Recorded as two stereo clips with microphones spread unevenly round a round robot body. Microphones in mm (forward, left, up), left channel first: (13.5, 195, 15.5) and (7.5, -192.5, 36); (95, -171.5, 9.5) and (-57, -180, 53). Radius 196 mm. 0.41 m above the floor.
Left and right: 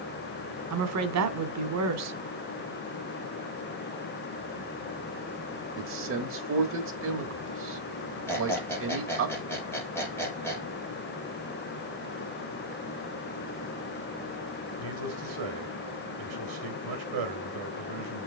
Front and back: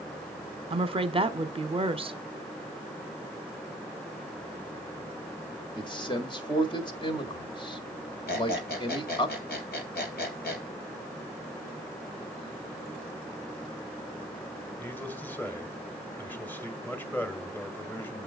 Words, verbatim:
I'm afraid that would be worse. It sends forth its immigrants like any other. Needless to say, they shall sleep much better with our provision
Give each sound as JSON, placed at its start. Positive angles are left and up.
{"t": 0.7, "sound": "a woman speaking", "azimuth_deg": -120, "distance_m": 1.1}
{"t": 5.8, "sound": "a man speaking", "azimuth_deg": -40, "distance_m": 1.7}
{"t": 8.3, "sound": "a squeak", "azimuth_deg": 5, "distance_m": 3.0}
{"t": 14.8, "sound": "a man speaking", "azimuth_deg": -65, "distance_m": 2.0}